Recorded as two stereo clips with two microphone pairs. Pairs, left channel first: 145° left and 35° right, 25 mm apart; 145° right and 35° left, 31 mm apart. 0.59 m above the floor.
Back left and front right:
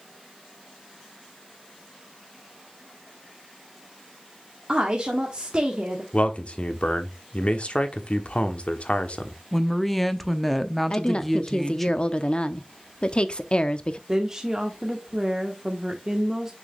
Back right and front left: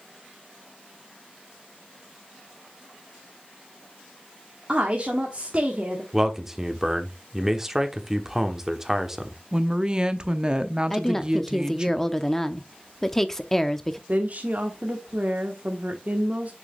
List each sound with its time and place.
4.7 s a woman speaking: 5° right, 1.4 m
6.1 s a man speaking: 115° left, 1.1 m
9.5 s a woman speaking: 70° left, 0.6 m
10.9 s a woman speaking: 150° left, 0.7 m
14.1 s a woman speaking: 25° left, 1.2 m